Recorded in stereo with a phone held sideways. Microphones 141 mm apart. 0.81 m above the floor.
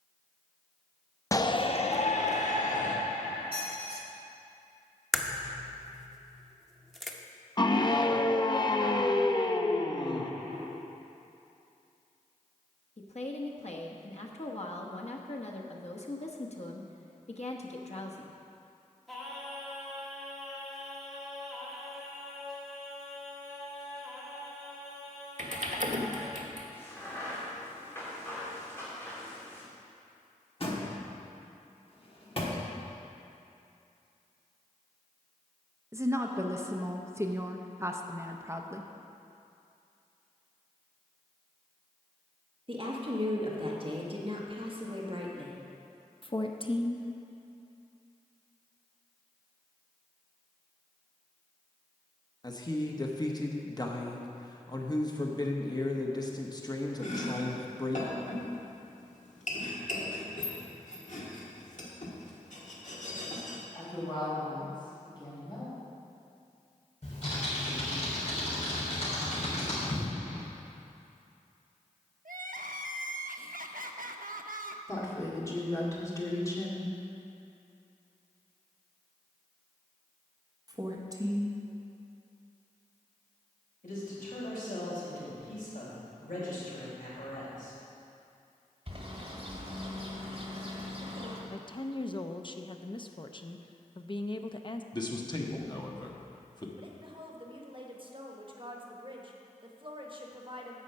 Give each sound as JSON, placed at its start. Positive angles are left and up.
{"t": 1.3, "sound": "a shout", "side_deg": 25, "distance_m": 0.6}
{"t": 3.5, "sound": "a squeak", "side_deg": -45, "distance_m": 1.2}
{"t": 5.1, "sound": "a crack", "side_deg": 0, "distance_m": 0.8}
{"t": 7.6, "sound": "a scream", "side_deg": 30, "distance_m": 0.6}
{"t": 13.0, "sound": "a woman speaking", "side_deg": 50, "distance_m": 1.0}
{"t": 19.1, "sound": "singing", "side_deg": 0, "distance_m": 1.7}
{"t": 25.4, "sound": "typing on a keyboard", "side_deg": -65, "distance_m": 1.1}
{"t": 26.7, "sound": "a crack", "side_deg": 15, "distance_m": 3.0}
{"t": 30.6, "sound": "a door slam", "side_deg": 40, "distance_m": 1.2}
{"t": 35.9, "sound": "a woman speaking", "side_deg": -20, "distance_m": 0.7}
{"t": 42.7, "sound": "a woman speaking", "side_deg": -40, "distance_m": 1.5}
{"t": 46.2, "sound": "a woman speaking", "side_deg": 40, "distance_m": 0.7}
{"t": 52.4, "sound": "a man speaking", "side_deg": 30, "distance_m": 0.9}
{"t": 57.0, "sound": "chopping", "side_deg": 60, "distance_m": 1.6}
{"t": 63.8, "sound": "a woman speaking", "side_deg": 35, "distance_m": 3.5}
{"t": 67.0, "sound": "typing on a keyboard", "side_deg": 55, "distance_m": 3.5}
{"t": 72.2, "sound": "crying", "side_deg": -80, "distance_m": 0.5}
{"t": 74.9, "sound": "a woman speaking", "side_deg": 25, "distance_m": 1.9}
{"t": 80.7, "sound": "a woman speaking", "side_deg": -25, "distance_m": 1.2}
{"t": 83.8, "sound": "a man speaking", "side_deg": 80, "distance_m": 4.0}
{"t": 88.9, "sound": "a bird", "side_deg": -45, "distance_m": 1.5}
{"t": 91.5, "sound": "a woman speaking", "side_deg": 35, "distance_m": 0.5}
{"t": 94.9, "sound": "a man speaking", "side_deg": 30, "distance_m": 1.2}
{"t": 96.8, "sound": "a woman speaking", "side_deg": -40, "distance_m": 1.2}